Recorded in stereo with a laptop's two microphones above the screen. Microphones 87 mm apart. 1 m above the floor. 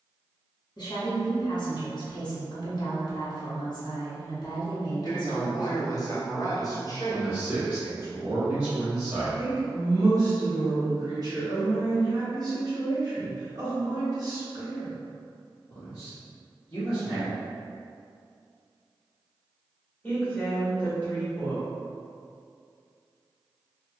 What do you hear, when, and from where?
0.8 s a woman speaking: 55° left (ahead or behind), 1.7 m
5.0 s a man speaking: 45° left (ahead or behind), 1.2 m
7.1 s a man speaking: 25° right (ahead or behind), 1.0 m
9.4 s a woman speaking: 45° right (ahead or behind), 1.3 m
15.7 s a man speaking: 35° left (ahead or behind), 1.1 m
20.0 s a woman speaking: 20° left (ahead or behind), 1.6 m